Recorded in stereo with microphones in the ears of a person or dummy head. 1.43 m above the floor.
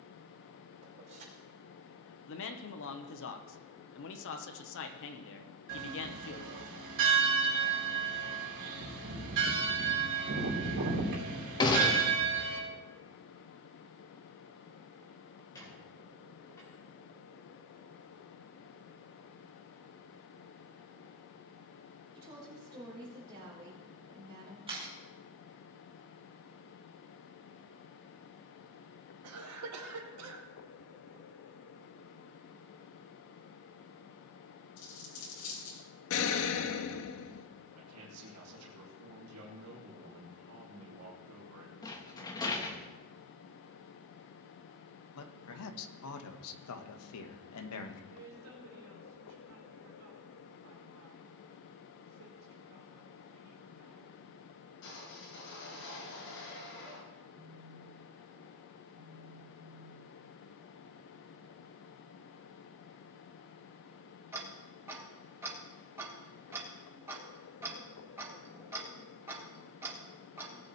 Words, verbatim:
The man came along with his ox, and when he saw such a sight hanging there, he began to feel for it. He told him stories of Dowie and Madam But perhaps Otto's thought of fear and Berenger.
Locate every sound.
0.8 s keys jangling: 35° right (ahead or behind), 5.5 m
2.3 s a man speaking: 65° left (ahead or behind), 1.1 m
5.7 s a bell: 60° right (ahead or behind), 3.5 m
11.6 s a gunshot: 20° left (ahead or behind), 1.4 m
15.6 s a squeak: 20° left (ahead or behind), 3.5 m
22.1 s a woman speaking: 25° right (ahead or behind), 5 m
24.7 s a camera shutter: 20° right (ahead or behind), 2 m
29.2 s a cough: 90° right, 2.5 m
34.8 s a dropped coin: 80° left, 4 m
36.1 s an explosion: 75° left (ahead or behind), 0.7 m
37.8 s a man speaking: 90° right, 2.5 m
41.8 s a rattle: 25° left (ahead or behind), 1.2 m
45.1 s a man speaking: 85° left, 1.3 m
48.1 s a woman speaking: 70° right (ahead or behind), 4 m
54.8 s sawing: 75° left (ahead or behind), 7 m
57.4 s a phone buzzing: 70° right (ahead or behind), 1.2 m
64.3 s ticking: 15° right (ahead or behind), 2 m